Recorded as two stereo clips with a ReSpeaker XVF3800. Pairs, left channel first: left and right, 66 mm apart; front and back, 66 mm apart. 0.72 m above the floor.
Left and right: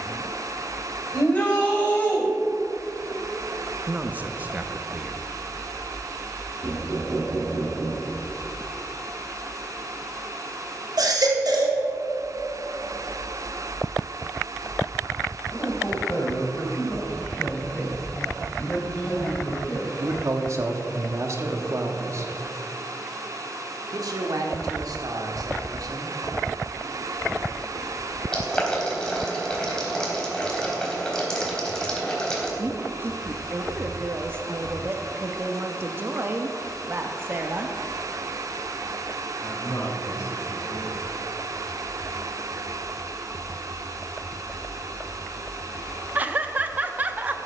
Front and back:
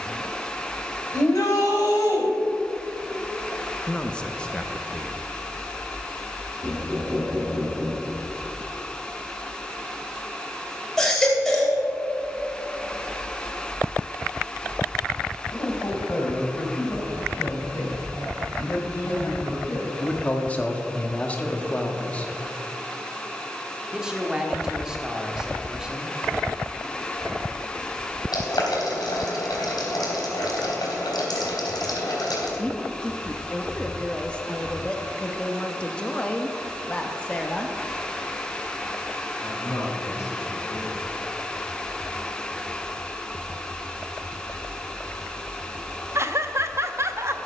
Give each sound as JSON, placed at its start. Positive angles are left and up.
{"t": 1.1, "sound": "a shout", "azimuth_deg": 30, "distance_m": 5.0}
{"t": 3.9, "sound": "a man speaking", "azimuth_deg": -55, "distance_m": 0.7}
{"t": 6.6, "sound": "knocking", "azimuth_deg": -135, "distance_m": 4.0}
{"t": 11.0, "sound": "a baby crying", "azimuth_deg": -85, "distance_m": 2.5}
{"t": 15.5, "sound": "a man speaking", "azimuth_deg": 40, "distance_m": 4.5}
{"t": 20.0, "sound": "a man speaking", "azimuth_deg": -65, "distance_m": 1.4}
{"t": 23.9, "sound": "a man speaking", "azimuth_deg": -100, "distance_m": 1.4}
{"t": 28.3, "sound": "boiling", "azimuth_deg": 15, "distance_m": 3.5}
{"t": 32.6, "sound": "a woman speaking", "azimuth_deg": -65, "distance_m": 0.9}
{"t": 39.4, "sound": "a man speaking", "azimuth_deg": 50, "distance_m": 3.5}
{"t": 46.1, "sound": "laughter", "azimuth_deg": -145, "distance_m": 0.7}